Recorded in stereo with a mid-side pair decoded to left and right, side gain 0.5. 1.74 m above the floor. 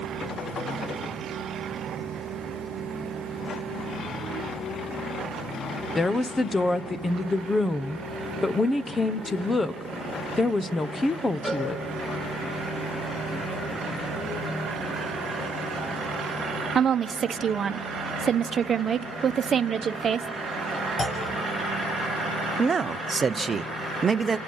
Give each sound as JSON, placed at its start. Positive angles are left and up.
{"t": 6.0, "sound": "a woman speaking", "azimuth_deg": 25, "distance_m": 1.0}
{"t": 11.4, "sound": "a cowbell", "azimuth_deg": 5, "distance_m": 8.0}
{"t": 16.8, "sound": "a woman speaking", "azimuth_deg": -35, "distance_m": 1.3}
{"t": 21.0, "sound": "a clunk", "azimuth_deg": 35, "distance_m": 6.0}
{"t": 22.6, "sound": "a man speaking", "azimuth_deg": -30, "distance_m": 0.8}